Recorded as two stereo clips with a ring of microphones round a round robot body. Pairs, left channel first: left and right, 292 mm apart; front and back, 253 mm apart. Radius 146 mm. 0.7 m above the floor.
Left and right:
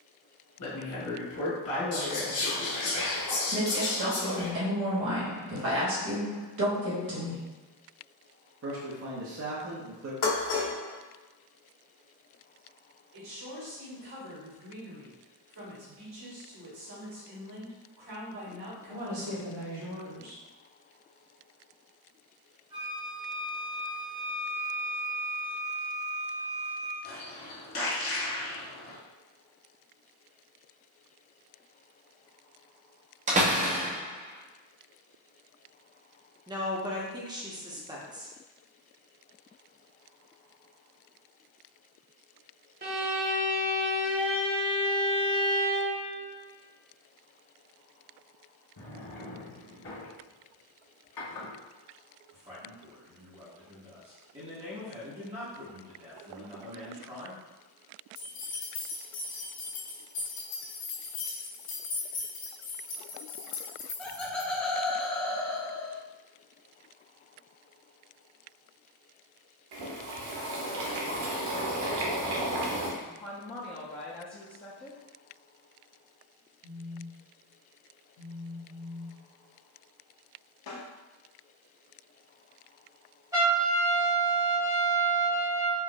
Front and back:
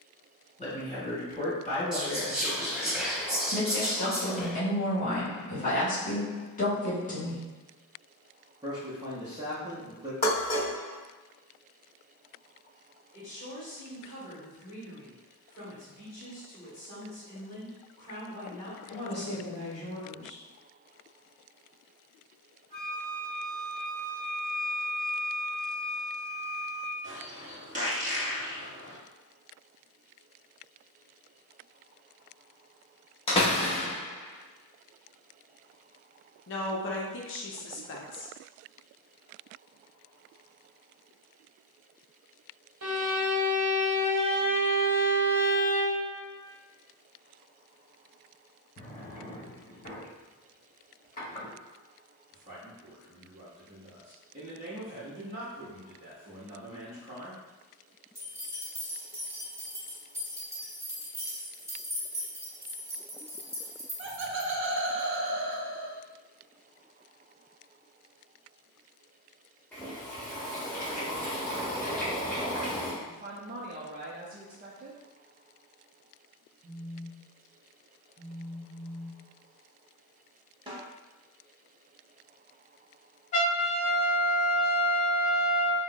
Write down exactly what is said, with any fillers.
Let me have a report by lawyer. Smith, not spilling any more wine. If I ask you, don't give it to me. First we find the sapling and clip. Its shores seem covered with greenery, from its beaches to its summits inland, crowned by mountains. I want to see the Niagara. No, but I think she suspects. In the name of heaven, do not put me to death for another man's crime. Find the money all right, as you expected?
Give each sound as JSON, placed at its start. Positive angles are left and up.
{"t": 0.6, "sound": "a man speaking", "azimuth_deg": 65, "distance_m": 1.8}
{"t": 1.9, "sound": "whispering", "azimuth_deg": 95, "distance_m": 1.2}
{"t": 3.5, "sound": "a woman speaking", "azimuth_deg": -55, "distance_m": 1.3}
{"t": 8.6, "sound": "a man speaking", "azimuth_deg": -110, "distance_m": 0.6}
{"t": 10.2, "sound": "dishes clattering", "azimuth_deg": 65, "distance_m": 1.4}
{"t": 13.1, "sound": "a woman speaking", "azimuth_deg": -80, "distance_m": 1.8}
{"t": 18.9, "sound": "a woman speaking", "azimuth_deg": -65, "distance_m": 1.3}
{"t": 22.7, "sound": "a flute", "azimuth_deg": -45, "distance_m": 0.9}
{"t": 27.0, "sound": "a bird", "azimuth_deg": 135, "distance_m": 1.5}
{"t": 33.3, "sound": "a door slam", "azimuth_deg": -50, "distance_m": 0.7}
{"t": 36.5, "sound": "a woman speaking", "azimuth_deg": -20, "distance_m": 0.6}
{"t": 42.8, "sound": "a violin", "azimuth_deg": -150, "distance_m": 0.8}
{"t": 48.8, "sound": "a drawer", "azimuth_deg": 60, "distance_m": 1.4}
{"t": 52.3, "sound": "a man speaking", "azimuth_deg": -140, "distance_m": 0.8}
{"t": 58.1, "sound": "keys jangling", "azimuth_deg": 100, "distance_m": 1.6}
{"t": 64.0, "sound": "laughter", "azimuth_deg": 175, "distance_m": 0.6}
{"t": 69.7, "sound": "boiling", "azimuth_deg": -85, "distance_m": 0.8}
{"t": 73.0, "sound": "a woman speaking", "azimuth_deg": 150, "distance_m": 0.5}
{"t": 76.6, "sound": "a phone buzzing", "azimuth_deg": 125, "distance_m": 0.7}
{"t": 80.7, "sound": "a snare drum", "azimuth_deg": 110, "distance_m": 1.1}
{"t": 83.3, "sound": "a trumpet", "azimuth_deg": -25, "distance_m": 1.3}